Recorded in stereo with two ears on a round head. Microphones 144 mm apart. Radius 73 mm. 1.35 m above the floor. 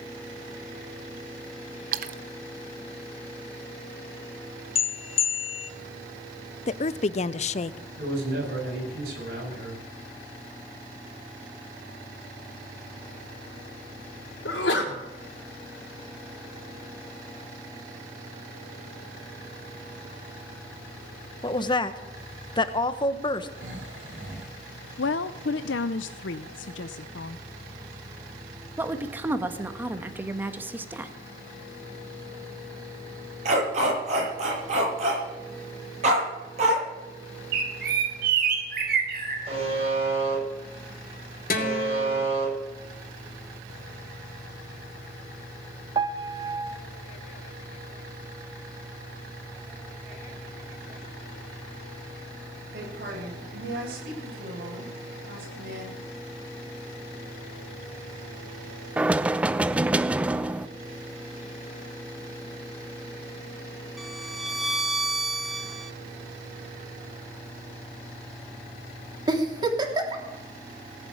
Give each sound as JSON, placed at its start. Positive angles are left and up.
{"t": 1.9, "sound": "a splash", "side_deg": -55, "distance_m": 0.8}
{"t": 4.8, "sound": "a bell", "side_deg": 40, "distance_m": 0.7}
{"t": 6.7, "sound": "a woman speaking", "side_deg": 45, "distance_m": 0.5}
{"t": 8.0, "sound": "a man speaking", "side_deg": -60, "distance_m": 8.5}
{"t": 14.4, "sound": "a sneeze", "side_deg": 85, "distance_m": 4.5}
{"t": 21.4, "sound": "a woman speaking", "side_deg": 30, "distance_m": 1.2}
{"t": 23.6, "sound": "snoring", "side_deg": -45, "distance_m": 10.0}
{"t": 25.0, "sound": "a woman speaking", "side_deg": 80, "distance_m": 0.6}
{"t": 28.8, "sound": "a woman speaking", "side_deg": -10, "distance_m": 1.4}
{"t": 33.5, "sound": "a dog barking", "side_deg": -45, "distance_m": 9.0}
{"t": 37.5, "sound": "a bird", "side_deg": -70, "distance_m": 4.0}
{"t": 39.5, "sound": "a buzzer", "side_deg": -35, "distance_m": 8.5}
{"t": 41.5, "sound": "a guitar", "side_deg": 60, "distance_m": 3.0}
{"t": 46.0, "sound": "a piano", "side_deg": -25, "distance_m": 0.9}
{"t": 52.7, "sound": "a woman speaking", "side_deg": -60, "distance_m": 8.0}
{"t": 59.0, "sound": "knocking", "side_deg": -10, "distance_m": 0.5}
{"t": 64.0, "sound": "a violin", "side_deg": 0, "distance_m": 1.2}
{"t": 69.3, "sound": "a giggle", "side_deg": -25, "distance_m": 3.0}